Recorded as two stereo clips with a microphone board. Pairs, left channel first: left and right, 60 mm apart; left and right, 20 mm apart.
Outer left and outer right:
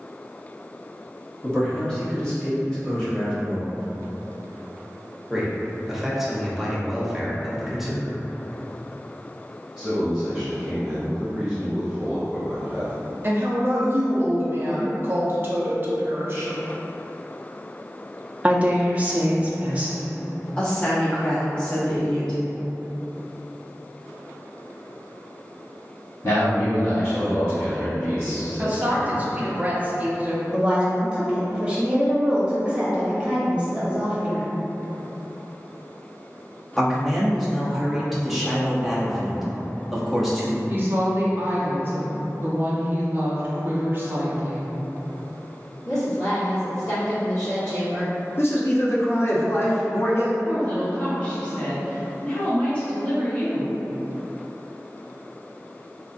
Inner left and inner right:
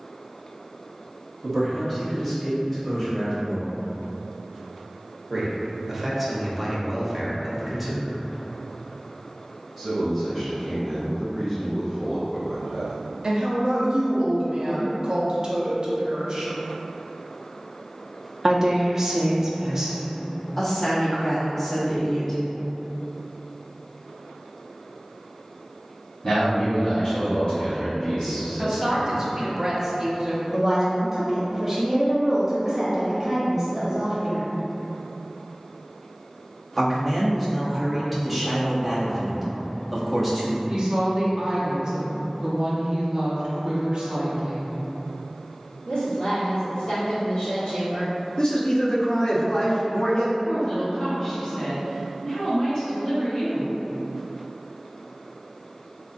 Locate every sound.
1.4 s a man speaking: 15° left (ahead or behind), 1.0 m; by 3.8 s 10° left (ahead or behind), 2.5 m
5.3 s a man speaking: 5° right (ahead or behind), 0.7 m
9.8 s a man speaking: 10° right (ahead or behind), 1.5 m
13.2 s a woman speaking: 40° right (ahead or behind), 0.7 m
18.4 s a woman speaking: 20° right (ahead or behind), 0.7 m
20.6 s a woman speaking: 15° left (ahead or behind), 0.7 m
26.2 s a man speaking: 55° left (ahead or behind), 1.8 m
28.6 s a woman speaking: 25° right (ahead or behind), 0.6 m
30.5 s a woman speaking: 20° right (ahead or behind), 0.7 m
36.8 s a man speaking: centre (ahead or behind), 0.8 m
40.7 s a woman speaking: 35° right (ahead or behind), 1.0 m
45.9 s a woman speaking: 45° left (ahead or behind), 1.4 m
48.4 s a man speaking: 45° left (ahead or behind), 0.7 m
50.5 s a woman speaking: 20° left (ahead or behind), 1.4 m